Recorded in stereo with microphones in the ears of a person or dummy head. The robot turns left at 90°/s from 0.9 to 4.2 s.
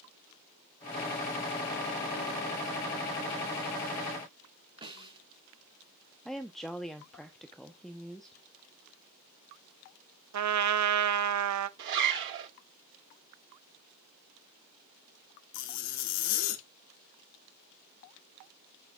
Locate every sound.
4.8 s a snare drum: 25° right (ahead or behind), 4.5 m
6.2 s a woman speaking: centre (ahead or behind), 0.8 m
10.3 s a trumpet: 80° right, 0.9 m
11.8 s a zipper: 60° right (ahead or behind), 3 m
15.5 s a zipper: 85° left, 1.8 m